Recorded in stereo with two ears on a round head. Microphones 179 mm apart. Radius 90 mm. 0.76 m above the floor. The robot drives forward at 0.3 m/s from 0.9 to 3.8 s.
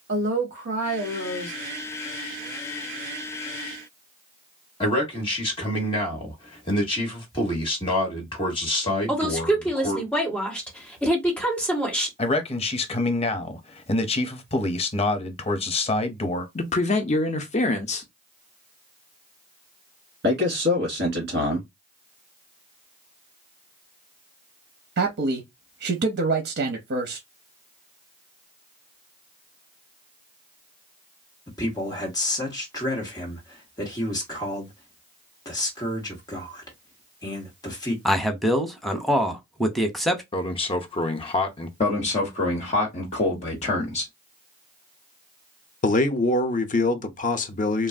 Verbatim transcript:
A low cry arose. I reckon she's coming now, and the chief of police nodded towards the side door. Although scrupulously whitewashed, it had become somewhat sh- I reckon she's coming now, and the chief of police nodded towards the side door. To prevent your interference. I guess so, assented Tom. Happily, she took the right stand at first. The people had such dread of him that he was called the Scourge of God and the Feet. I have built on all, with the exception felt himself growing hot and felt himself growing hot and cold by turns. The late war revealed the possibilities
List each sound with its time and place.
0.1 s a woman speaking: 65° right (ahead or behind), 1.9 m; by 1.5 s 60° right (ahead or behind), 2.0 m
4.8 s a man speaking: 25° left (ahead or behind), 1.4 m
9.1 s a woman speaking: 5° left (ahead or behind), 1.5 m
12.2 s a man speaking: 30° left (ahead or behind), 0.7 m
16.6 s a man speaking: 35° left (ahead or behind), 0.6 m
20.2 s a man speaking: 50° right (ahead or behind), 1.6 m
25.0 s a man speaking: 55° right (ahead or behind), 0.7 m
31.5 s a man speaking: 20° left (ahead or behind), 1.2 m
38.0 s a man speaking: centre (ahead or behind), 0.6 m
40.3 s a man speaking: 25° left (ahead or behind), 0.6 m
41.8 s a man speaking: 35° left (ahead or behind), 1.1 m
45.8 s a man speaking: 40° left (ahead or behind), 0.5 m